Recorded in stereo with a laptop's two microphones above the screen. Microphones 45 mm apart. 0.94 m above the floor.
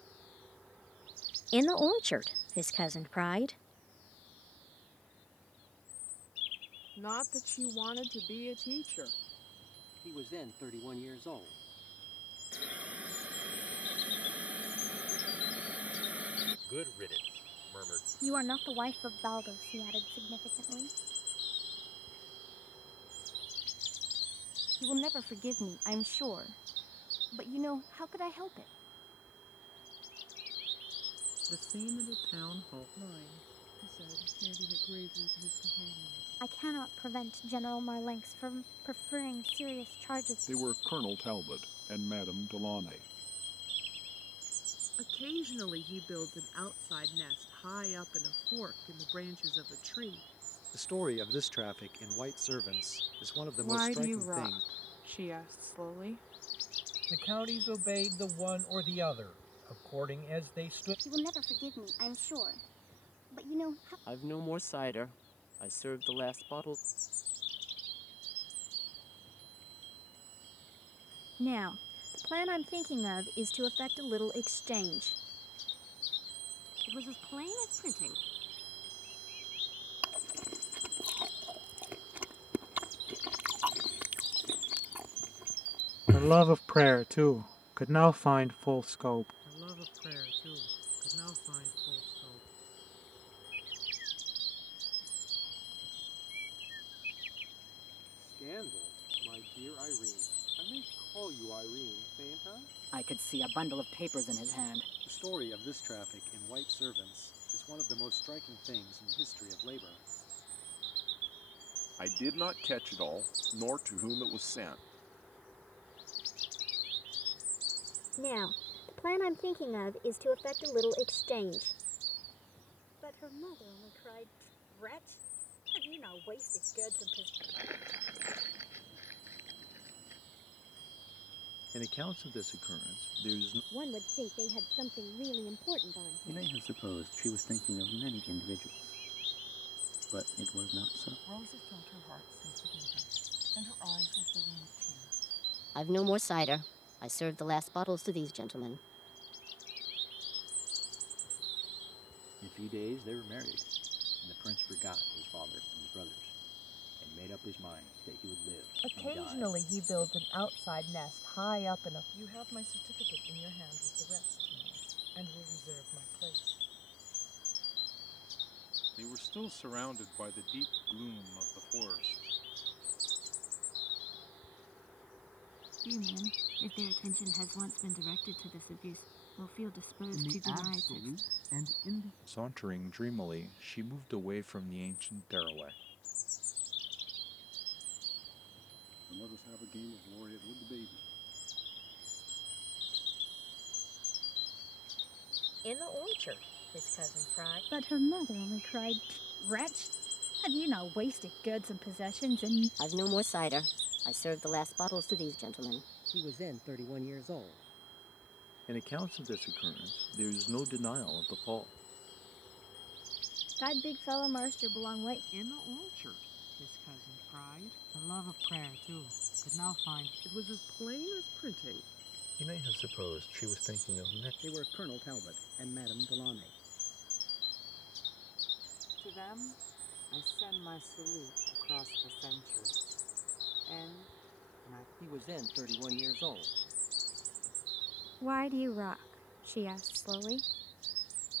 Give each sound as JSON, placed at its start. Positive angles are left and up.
{"t": 1.5, "sound": "a woman speaking", "side_deg": 10}
{"t": 7.0, "sound": "a woman speaking", "side_deg": 80}
{"t": 10.0, "sound": "a man speaking", "side_deg": 30}
{"t": 12.5, "sound": "a hiss", "side_deg": -30}
{"t": 16.7, "sound": "a man speaking", "side_deg": 25}
{"t": 18.2, "sound": "a woman speaking", "side_deg": -35}
{"t": 24.8, "sound": "a woman speaking", "side_deg": -55}
{"t": 31.5, "sound": "a woman speaking", "side_deg": -75}
{"t": 33.0, "sound": "a woman speaking", "side_deg": -85}
{"t": 36.4, "sound": "a woman speaking", "side_deg": 70}
{"t": 40.5, "sound": "a man speaking", "side_deg": -5}
{"t": 45.0, "sound": "a woman speaking", "side_deg": -15}
{"t": 50.7, "sound": "a man speaking", "side_deg": -5}
{"t": 53.6, "sound": "a woman speaking", "side_deg": -35}
{"t": 57.1, "sound": "a man speaking", "side_deg": -45}
{"t": 61.0, "sound": "a woman speaking", "side_deg": -70}
{"t": 64.1, "sound": "a woman speaking", "side_deg": 55}
{"t": 71.4, "sound": "a woman speaking", "side_deg": -60}
{"t": 76.9, "sound": "a woman speaking", "side_deg": -20}
{"t": 80.0, "sound": "chewing", "side_deg": -45}
{"t": 86.1, "sound": "a man speaking", "side_deg": -25}
{"t": 89.5, "sound": "a man speaking", "side_deg": -55}
{"t": 93.5, "sound": "a bird", "side_deg": -50}
{"t": 98.2, "sound": "a man speaking", "side_deg": 70}
{"t": 102.9, "sound": "a man speaking", "side_deg": -45}
{"t": 105.1, "sound": "a man speaking", "side_deg": 65}
{"t": 112.0, "sound": "a man speaking", "side_deg": -75}
{"t": 118.2, "sound": "a woman speaking", "side_deg": 55}
{"t": 123.0, "sound": "a woman speaking", "side_deg": 60}
{"t": 127.4, "sound": "crumpling", "side_deg": -80}
{"t": 131.7, "sound": "a man speaking", "side_deg": 25}
{"t": 133.7, "sound": "a woman speaking", "side_deg": 15}
{"t": 136.3, "sound": "a man speaking", "side_deg": 75}
{"t": 141.3, "sound": "a woman speaking", "side_deg": -45}
{"t": 145.8, "sound": "a woman speaking", "side_deg": 10}
{"t": 152.4, "sound": "a man speaking", "side_deg": -75}
{"t": 158.8, "sound": "a woman speaking", "side_deg": 85}
{"t": 162.1, "sound": "a woman speaking", "side_deg": -10}
{"t": 169.0, "sound": "a man speaking", "side_deg": 10}
{"t": 175.8, "sound": "a woman speaking", "side_deg": 40}
{"t": 180.1, "sound": "a man speaking", "side_deg": -70}
{"t": 182.3, "sound": "a man speaking", "side_deg": 0}
{"t": 189.1, "sound": "a man speaking", "side_deg": -60}
{"t": 195.6, "sound": "a woman speaking", "side_deg": 25}
{"t": 197.7, "sound": "a woman speaking", "side_deg": -20}
{"t": 202.8, "sound": "a woman speaking", "side_deg": 60}
{"t": 206.1, "sound": "a man speaking", "side_deg": -85}
{"t": 208.7, "sound": "a man speaking", "side_deg": 40}
{"t": 213.6, "sound": "a woman speaking", "side_deg": 65}
{"t": 215.3, "sound": "a woman speaking", "side_deg": -30}
{"t": 217.9, "sound": "a man speaking", "side_deg": 85}
{"t": 220.2, "sound": "a woman speaking", "side_deg": 50}
{"t": 222.4, "sound": "a man speaking", "side_deg": -15}
{"t": 224.4, "sound": "a man speaking", "side_deg": 65}
{"t": 229.0, "sound": "a woman speaking", "side_deg": 75}
{"t": 235.0, "sound": "a man speaking", "side_deg": -50}
{"t": 238.2, "sound": "a woman speaking", "side_deg": -55}